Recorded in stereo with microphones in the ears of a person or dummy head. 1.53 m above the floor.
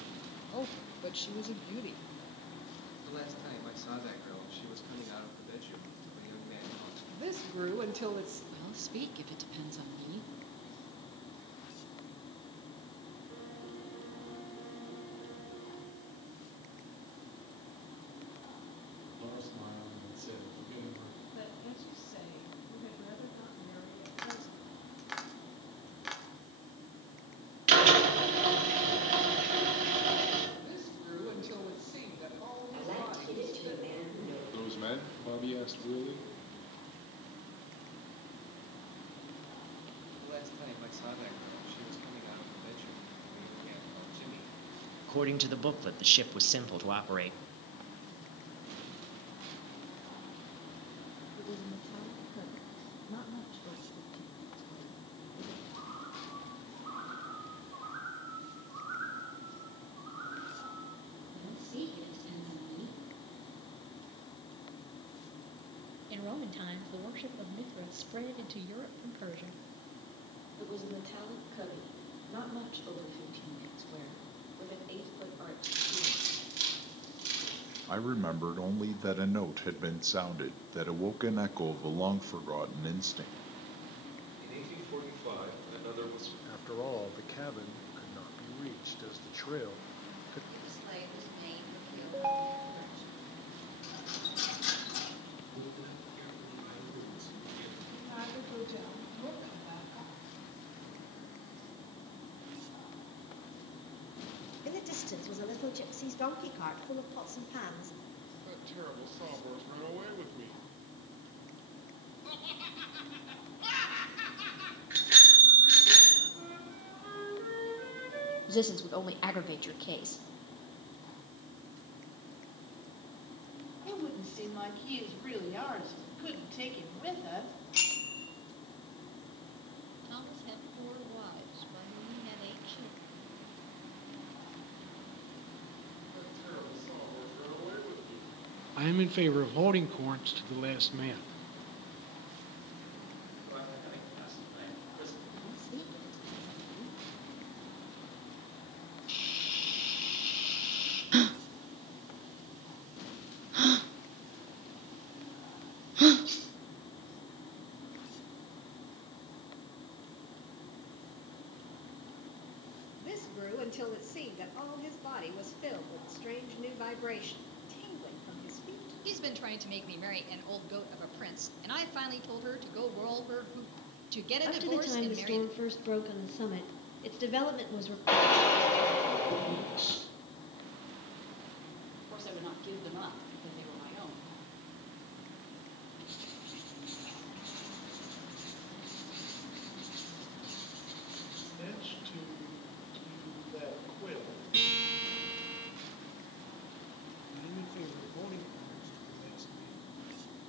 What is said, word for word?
Oh, but she was a beauty. The last time I saw that girl, she was coming out of the bedroom of a young man monk. This grew until it's... Well, speak if it depends on me. Laura smiled and said, forgiving her, that, as you say, you had rather not marry at present. This grew until it seemed that all his body... I'd like to give it to a man who knows. Those men? Bobby asked wearily. The last time I saw that girl, she was coming out of the bedroom of a young man called Jimmy. According to the booklet, the ship was simple to operate. It was a metallic cutter, not much over fifteen feet long. Well, see, it depends on me. In Roman times, the worship of Mithra spread into Europe from Persia. It was a metallic cubby, not much over fifteen feet square, with an eight-foot arch ceiling. I remembered only that a note had been sounded that awoke an echo of a long-forgotten instinct. In eighteen forty-five, another was... After all, the cabin could not be reached as the trail could... The slave was made for kill by the average. Neither go down nor come back up. In the distance was a little gypsy's donkey cart full of pots and pans. That terrible sawhorse ran away with me. Resistance would only aggravate your case. It wouldn't seem like he is really ours if we couldn't take him with us. Thomas had four wives, by whom he had eight children. That terrible sawhorse ran away with me. I am in favor of holding courts to the last man. Well, after having passed the night in prison. Well, speak if it depends on you. This grew until it seemed that all his body was filled with a strange new vibration, tingling from his feet. He's been trying to make me marry an old goat of a prince, and I finally told her to go roll her hoop, to get a Up divorce and marry... Up to the time the storm first broke on the summit, its development was required. Of course, I would not give them up because they were my own. Snatch to, to that quill. I am in favor of holding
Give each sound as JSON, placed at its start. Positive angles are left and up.
{"t": 0.5, "sound": "a woman speaking", "side_deg": 30, "distance_m": 0.5}
{"t": 3.1, "sound": "a man speaking", "side_deg": 85, "distance_m": 1.9}
{"t": 7.1, "sound": "a woman speaking", "side_deg": -35, "distance_m": 1.3}
{"t": 8.5, "sound": "a woman speaking", "side_deg": -80, "distance_m": 0.9}
{"t": 13.3, "sound": "a piano", "side_deg": -80, "distance_m": 6.0}
{"t": 19.2, "sound": "a man speaking", "side_deg": -30, "distance_m": 4.5}
{"t": 21.3, "sound": "a woman speaking", "side_deg": 80, "distance_m": 1.8}
{"t": 24.1, "sound": "tapping", "side_deg": 0, "distance_m": 1.5}
{"t": 27.7, "sound": "a drill", "side_deg": -45, "distance_m": 3.5}
{"t": 30.6, "sound": "a woman speaking", "side_deg": -25, "distance_m": 8.5}
{"t": 32.7, "sound": "a woman speaking", "side_deg": -45, "distance_m": 5.5}
{"t": 34.5, "sound": "a man speaking", "side_deg": 30, "distance_m": 2.5}
{"t": 40.2, "sound": "a man speaking", "side_deg": -45, "distance_m": 1.6}
{"t": 45.1, "sound": "a man speaking", "side_deg": -80, "distance_m": 0.8}
{"t": 51.4, "sound": "a woman speaking", "side_deg": 35, "distance_m": 1.4}
{"t": 55.7, "sound": "a bird", "side_deg": -80, "distance_m": 8.5}
{"t": 61.3, "sound": "a woman speaking", "side_deg": -55, "distance_m": 9.5}
{"t": 66.1, "sound": "a woman speaking", "side_deg": -25, "distance_m": 1.5}
{"t": 70.6, "sound": "a woman speaking", "side_deg": -20, "distance_m": 7.5}
{"t": 75.6, "sound": "a crack", "side_deg": -80, "distance_m": 7.0}
{"t": 77.9, "sound": "a man speaking", "side_deg": -15, "distance_m": 0.6}
{"t": 84.4, "sound": "a man speaking", "side_deg": -50, "distance_m": 5.0}
{"t": 86.5, "sound": "a man speaking", "side_deg": 20, "distance_m": 0.8}
{"t": 90.5, "sound": "a woman speaking", "side_deg": -80, "distance_m": 3.5}
{"t": 92.1, "sound": "a ringtone", "side_deg": -15, "distance_m": 0.8}
{"t": 93.8, "sound": "cutlery clinking", "side_deg": 70, "distance_m": 2.5}
{"t": 95.2, "sound": "a man speaking", "side_deg": -50, "distance_m": 8.0}
{"t": 97.8, "sound": "a woman speaking", "side_deg": -20, "distance_m": 9.0}
{"t": 104.7, "sound": "a woman speaking", "side_deg": 50, "distance_m": 1.9}
{"t": 108.5, "sound": "a man speaking", "side_deg": -40, "distance_m": 1.5}
{"t": 112.2, "sound": "laughter", "side_deg": 85, "distance_m": 2.5}
{"t": 114.9, "sound": "a bicycle bell", "side_deg": -15, "distance_m": 3.0}
{"t": 116.3, "sound": "a flute", "side_deg": -60, "distance_m": 7.0}
{"t": 118.5, "sound": "a woman speaking", "side_deg": 20, "distance_m": 1.1}
{"t": 123.8, "sound": "a woman speaking", "side_deg": 10, "distance_m": 4.0}
{"t": 127.7, "sound": "a bicycle bell", "side_deg": 75, "distance_m": 4.0}
{"t": 130.1, "sound": "a woman speaking", "side_deg": -60, "distance_m": 1.6}
{"t": 136.1, "sound": "a man speaking", "side_deg": -70, "distance_m": 6.5}
{"t": 138.8, "sound": "a man speaking", "side_deg": -50, "distance_m": 0.6}
{"t": 143.5, "sound": "a man speaking", "side_deg": -85, "distance_m": 9.0}
{"t": 145.3, "sound": "a woman speaking", "side_deg": 20, "distance_m": 2.0}
{"t": 149.1, "sound": "a camera shutter", "side_deg": 45, "distance_m": 4.0}
{"t": 151.1, "sound": "a gasp", "side_deg": -40, "distance_m": 0.5}
{"t": 156.2, "sound": "cutlery clinking", "side_deg": -30, "distance_m": 3.5}
{"t": 163.0, "sound": "a woman speaking", "side_deg": 40, "distance_m": 1.2}
{"t": 169.1, "sound": "a woman speaking", "side_deg": -85, "distance_m": 0.9}
{"t": 174.4, "sound": "a woman speaking", "side_deg": 40, "distance_m": 1.0}
{"t": 178.1, "sound": "a drill", "side_deg": 15, "distance_m": 5.0}
{"t": 182.1, "sound": "a woman speaking", "side_deg": -25, "distance_m": 3.5}
{"t": 186.0, "sound": "writing", "side_deg": -10, "distance_m": 8.5}
{"t": 191.6, "sound": "a man speaking", "side_deg": 5, "distance_m": 5.5}
{"t": 194.5, "sound": "a guitar", "side_deg": -15, "distance_m": 8.5}
{"t": 197.3, "sound": "a man speaking", "side_deg": 55, "distance_m": 1.5}